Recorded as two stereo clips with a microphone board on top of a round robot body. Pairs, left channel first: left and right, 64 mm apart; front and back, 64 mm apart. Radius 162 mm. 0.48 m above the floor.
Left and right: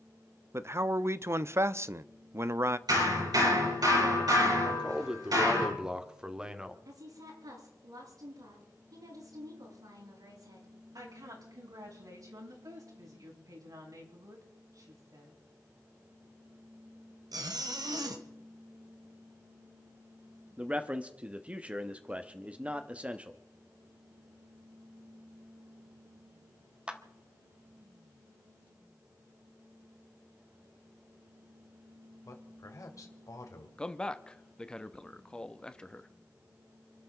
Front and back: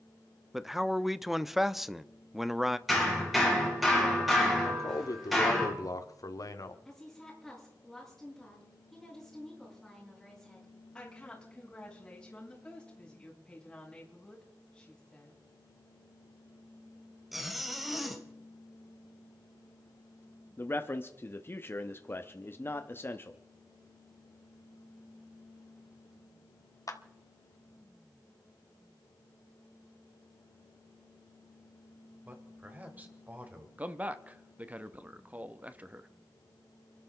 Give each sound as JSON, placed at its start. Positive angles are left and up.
{"t": 0.5, "sound": "a man speaking", "azimuth_deg": -95, "distance_m": 0.8}
{"t": 2.9, "sound": "hammering", "azimuth_deg": -95, "distance_m": 8.0}
{"t": 4.7, "sound": "a man speaking", "azimuth_deg": -15, "distance_m": 1.5}
{"t": 6.8, "sound": "a woman speaking", "azimuth_deg": -85, "distance_m": 9.0}
{"t": 10.9, "sound": "a woman speaking", "azimuth_deg": -75, "distance_m": 6.5}
{"t": 17.3, "sound": "a zipper", "azimuth_deg": -95, "distance_m": 1.7}
{"t": 20.6, "sound": "a man speaking", "azimuth_deg": -30, "distance_m": 1.1}
{"t": 26.9, "sound": "a clap", "azimuth_deg": -20, "distance_m": 1.7}
{"t": 32.2, "sound": "a man speaking", "azimuth_deg": 115, "distance_m": 2.5}
{"t": 33.8, "sound": "a man speaking", "azimuth_deg": 145, "distance_m": 1.3}